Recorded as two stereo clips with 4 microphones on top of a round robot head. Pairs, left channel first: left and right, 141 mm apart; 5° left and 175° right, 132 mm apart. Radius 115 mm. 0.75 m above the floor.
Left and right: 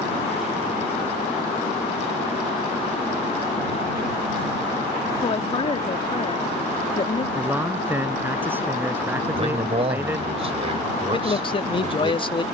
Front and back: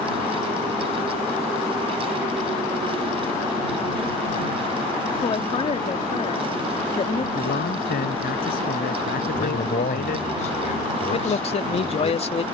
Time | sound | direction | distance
5.2 | a woman speaking | 45° left | ?
7.3 | a man speaking | 15° right | ?
9.3 | a man speaking | 40° right | ?
11.1 | a man speaking | 40° left | ?